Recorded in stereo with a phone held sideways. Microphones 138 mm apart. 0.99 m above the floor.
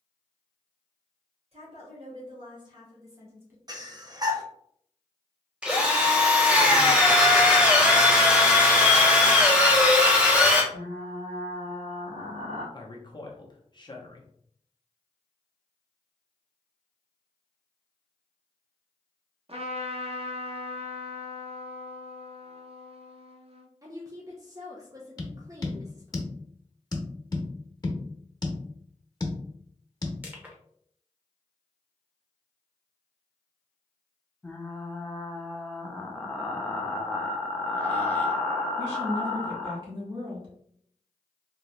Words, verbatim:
Tad Butler noted the last half of the sentence. I recoiled, shuddering. And you keep it so explicitly clean, Missus P. We shall never get back in the world.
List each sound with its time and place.
1.5 s a woman speaking: 50° right (ahead or behind), 1.9 m; by 3.6 s 15° right (ahead or behind), 1.3 m
3.7 s breathing: 30° right (ahead or behind), 0.5 m
5.6 s a drill: 10° right (ahead or behind), 0.7 m
10.7 s frying: 75° right (ahead or behind), 1.8 m
12.7 s a man speaking: 35° left (ahead or behind), 0.8 m
19.5 s a trumpet: 50° right (ahead or behind), 0.5 m
23.8 s a woman speaking: 25° right (ahead or behind), 0.5 m
25.2 s tapping: 30° left (ahead or behind), 0.9 m
30.2 s crushing: 10° right (ahead or behind), 0.8 m
34.4 s frying: 15° left (ahead or behind), 0.6 m
38.8 s a woman speaking: 40° right (ahead or behind), 1.8 m